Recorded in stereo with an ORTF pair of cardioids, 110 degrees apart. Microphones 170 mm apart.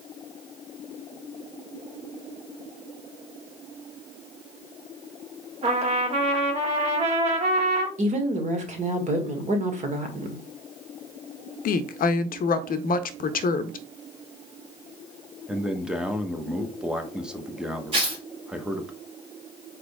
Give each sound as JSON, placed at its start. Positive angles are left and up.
{"t": 5.6, "sound": "a trumpet", "azimuth_deg": -40, "distance_m": 1.5}
{"t": 8.0, "sound": "a woman speaking", "azimuth_deg": -45, "distance_m": 1.5}
{"t": 11.7, "sound": "a woman speaking", "azimuth_deg": 55, "distance_m": 0.6}
{"t": 15.5, "sound": "a man speaking", "azimuth_deg": -5, "distance_m": 0.9}
{"t": 17.9, "sound": "tearing paper", "azimuth_deg": -35, "distance_m": 2.0}